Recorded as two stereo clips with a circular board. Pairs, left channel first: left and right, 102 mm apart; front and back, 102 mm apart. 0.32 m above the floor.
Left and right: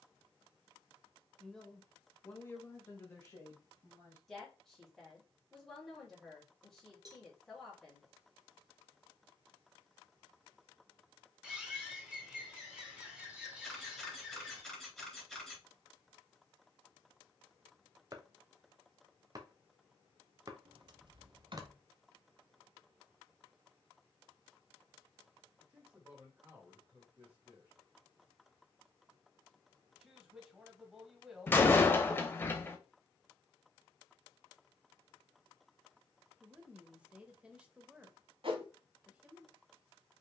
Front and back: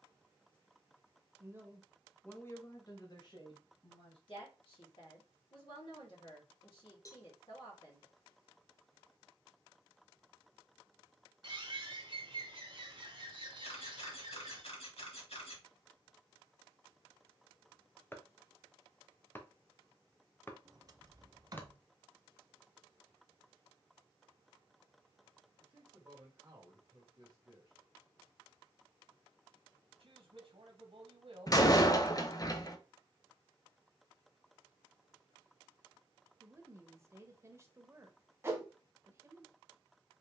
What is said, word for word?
No. When we arrived under their shade, my... Death, she said, was well known to her, and she had seen it so often. It takes about an hour to cook this dish. Choose which horn of the bull you will. He wouldn't even say to finish the work. But him and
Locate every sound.
1.4 s a man speaking: 175° left, 0.9 m; by 4.2 s 25° left, 2 m
4.3 s a woman speaking: straight ahead, 2.5 m
7.0 s a cowbell: 50° right, 0.7 m
11.4 s a bird: 170° right, 1.5 m
13.6 s a camera shutter: 5° left, 3 m
18.1 s chopping: 60° right, 0.8 m
20.6 s a sliding door: 130° right, 0.7 m
25.6 s a man speaking: 140° right, 1.4 m
30.0 s a man speaking: 170° right, 1.7 m
31.5 s a door slam: 30° left, 0.8 m
36.4 s a woman speaking: 155° right, 0.9 m
38.4 s a whoosh: 115° right, 1.2 m